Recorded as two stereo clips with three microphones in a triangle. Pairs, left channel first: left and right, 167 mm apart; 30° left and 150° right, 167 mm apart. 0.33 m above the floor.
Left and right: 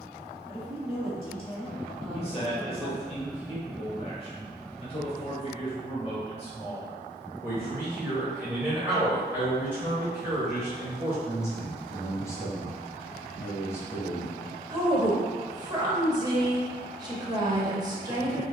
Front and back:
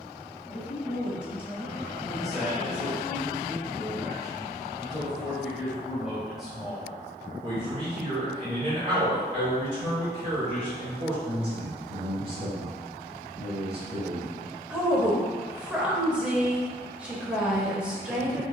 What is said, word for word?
He said, so until the four figures remote and small. Wait for me here, and in an hour I will return with carriages and horses. Oh, Phronsie, she cried, and straight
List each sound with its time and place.
0.5 s a man speaking: 20° right, 2.0 m
2.1 s a man speaking: 125° left, 1.3 m
7.4 s a man speaking: 155° right, 1.7 m
11.2 s a man speaking: 160° left, 1.6 m
14.7 s a woman speaking: 75° right, 1.1 m